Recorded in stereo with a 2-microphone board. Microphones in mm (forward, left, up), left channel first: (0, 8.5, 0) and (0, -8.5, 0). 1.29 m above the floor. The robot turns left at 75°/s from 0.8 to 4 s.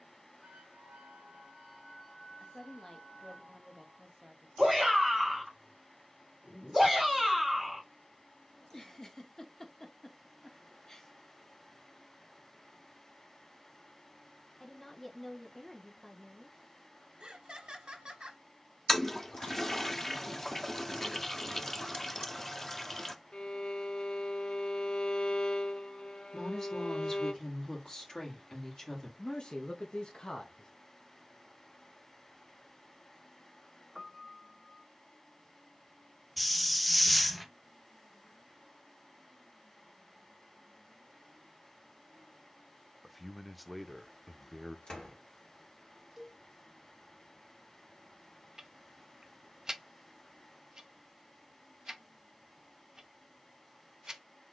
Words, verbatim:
sudden light broke upon Rebecca's darkest. Booyah! Booyah! I do not yet know your errand, replied Mary. Not as long as we can look straight at each other. Mercy, look at these cots. A few minutes later, in Bear Town.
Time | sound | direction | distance
0.4 | a flute | 105° right | 1.4 m
2.4 | a woman speaking | 80° left | 0.9 m
4.6 | a shout | centre (ahead or behind) | 3 m
8.6 | a giggle | 30° left (ahead or behind) | 0.9 m
14.6 | a woman speaking | 20° left (ahead or behind) | 0.7 m
17.2 | laughter | 65° right (ahead or behind) | 0.9 m
18.9 | a toilet flushing | 20° left (ahead or behind) | 0.6 m
23.3 | a violin | 55° left (ahead or behind) | 0.6 m
26.3 | a woman speaking | 35° left (ahead or behind) | 2 m
29.2 | a man speaking | 65° left (ahead or behind) | 0.9 m
34.0 | a piano | 30° right (ahead or behind) | 1.6 m
36.4 | a hiss | centre (ahead or behind) | 0.5 m
43.0 | a man speaking | centre (ahead or behind) | 0.6 m
44.9 | a door slam | 70° left (ahead or behind) | 2 m
46.2 | a cowbell | 20° right (ahead or behind) | 1.4 m
48.6 | ticking | 30° right (ahead or behind) | 0.8 m